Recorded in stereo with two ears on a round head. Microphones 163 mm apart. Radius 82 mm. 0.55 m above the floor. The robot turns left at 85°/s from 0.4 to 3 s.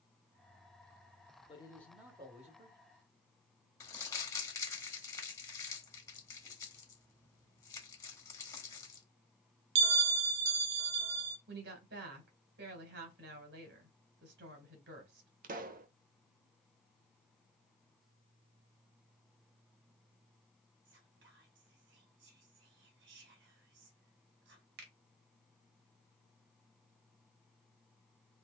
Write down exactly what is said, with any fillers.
But it is not always a burden. When he got back, barely half an hour later, the storm had burst. Sometimes the things you see in the shadows.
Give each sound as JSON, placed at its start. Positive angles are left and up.
{"t": 1.5, "sound": "a man speaking", "azimuth_deg": 35, "distance_m": 1.7}
{"t": 3.8, "sound": "crumpling", "side_deg": 15, "distance_m": 1.7}
{"t": 9.8, "sound": "a bell", "side_deg": -60, "distance_m": 0.7}
{"t": 11.5, "sound": "a woman speaking", "side_deg": -65, "distance_m": 2.0}
{"t": 15.4, "sound": "a pop", "side_deg": -50, "distance_m": 0.6}
{"t": 20.9, "sound": "whispering", "side_deg": -70, "distance_m": 2.5}
{"t": 24.8, "sound": "a finger snap", "side_deg": -60, "distance_m": 1.9}